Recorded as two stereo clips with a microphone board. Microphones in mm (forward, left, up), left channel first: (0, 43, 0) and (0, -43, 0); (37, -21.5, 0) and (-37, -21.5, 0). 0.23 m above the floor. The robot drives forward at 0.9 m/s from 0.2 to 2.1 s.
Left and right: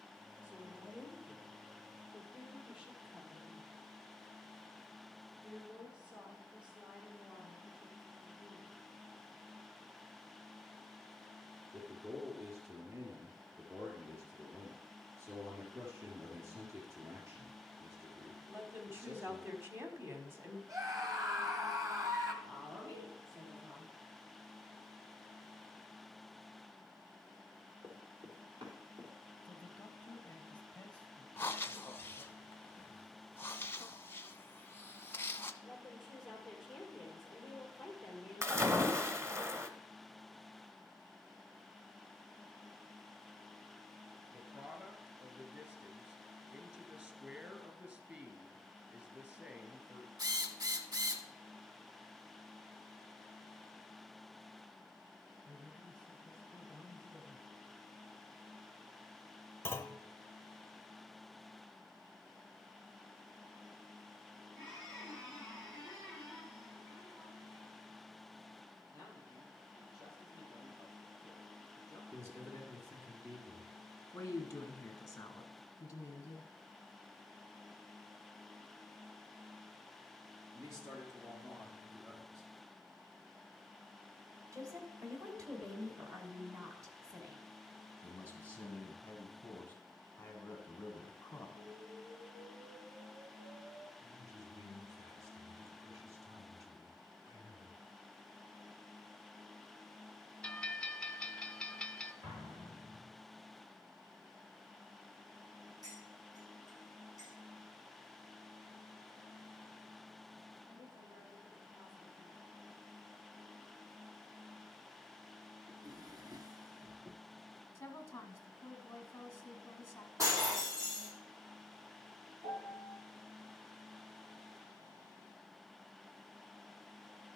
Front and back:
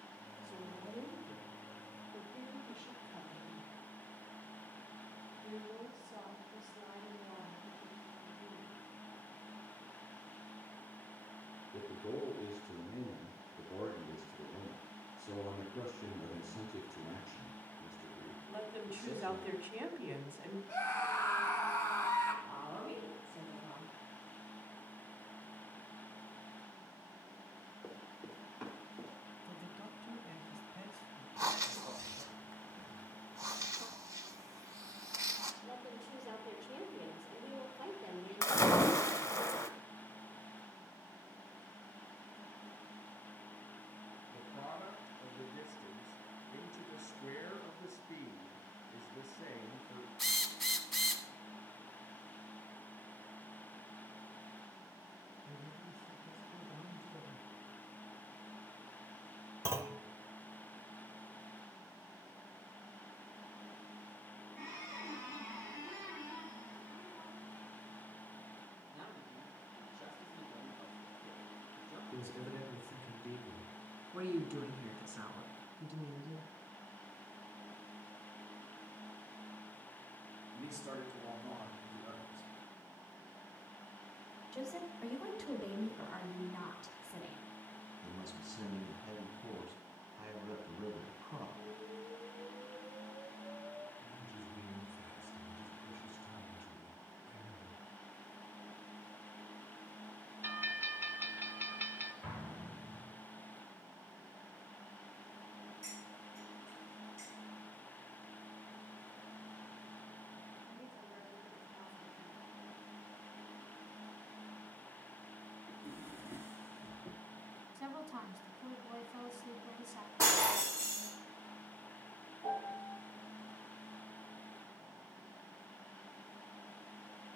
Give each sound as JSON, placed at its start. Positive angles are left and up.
{"t": 0.4, "sound": "a woman speaking", "azimuth_deg": -150, "distance_m": 4.0}
{"t": 5.4, "sound": "a woman speaking", "azimuth_deg": -165, "distance_m": 3.0}
{"t": 11.7, "sound": "a man speaking", "azimuth_deg": -40, "distance_m": 3.5}
{"t": 18.5, "sound": "a woman speaking", "azimuth_deg": -130, "distance_m": 1.4}
{"t": 20.7, "sound": "a scream", "azimuth_deg": -55, "distance_m": 2.0}
{"t": 22.4, "sound": "a woman speaking", "azimuth_deg": -130, "distance_m": 5.5}
{"t": 27.8, "sound": "running footsteps", "azimuth_deg": -90, "distance_m": 2.5}
{"t": 29.4, "sound": "a man speaking", "azimuth_deg": 150, "distance_m": 1.2}
{"t": 31.4, "sound": "breathing", "azimuth_deg": 150, "distance_m": 0.6}
{"t": 35.6, "sound": "a woman speaking", "azimuth_deg": -175, "distance_m": 4.0}
{"t": 38.4, "sound": "a splash", "azimuth_deg": -40, "distance_m": 0.9}
{"t": 44.3, "sound": "a man speaking", "azimuth_deg": -20, "distance_m": 1.3}
{"t": 50.2, "sound": "a drill", "azimuth_deg": -85, "distance_m": 1.2}
{"t": 55.4, "sound": "a woman speaking", "azimuth_deg": 165, "distance_m": 1.2}
{"t": 59.6, "sound": "a clunk", "azimuth_deg": 145, "distance_m": 0.7}
{"t": 64.5, "sound": "a squeak", "azimuth_deg": -130, "distance_m": 7.0}
{"t": 68.9, "sound": "a man speaking", "azimuth_deg": -125, "distance_m": 7.0}
{"t": 72.1, "sound": "a man speaking", "azimuth_deg": -140, "distance_m": 2.5}
{"t": 74.1, "sound": "a woman speaking", "azimuth_deg": 135, "distance_m": 1.9}
{"t": 80.5, "sound": "a man speaking", "azimuth_deg": -140, "distance_m": 3.0}
{"t": 84.5, "sound": "a woman speaking", "azimuth_deg": -80, "distance_m": 1.9}
{"t": 88.0, "sound": "a man speaking", "azimuth_deg": 150, "distance_m": 2.5}
{"t": 91.6, "sound": "an explosion", "azimuth_deg": -125, "distance_m": 4.0}
{"t": 94.0, "sound": "a man speaking", "azimuth_deg": -130, "distance_m": 2.5}
{"t": 100.4, "sound": "a bell", "azimuth_deg": 160, "distance_m": 0.5}
{"t": 102.2, "sound": "an explosion", "azimuth_deg": -115, "distance_m": 5.0}
{"t": 105.8, "sound": "cutlery clinking", "azimuth_deg": -130, "distance_m": 7.0}
{"t": 110.6, "sound": "a woman speaking", "azimuth_deg": -125, "distance_m": 5.0}
{"t": 115.7, "sound": "a drawer", "azimuth_deg": -125, "distance_m": 0.7}
{"t": 117.8, "sound": "a woman speaking", "azimuth_deg": 135, "distance_m": 1.4}
{"t": 120.2, "sound": "breaking glass", "azimuth_deg": -135, "distance_m": 5.0}
{"t": 122.4, "sound": "a piano", "azimuth_deg": -120, "distance_m": 6.5}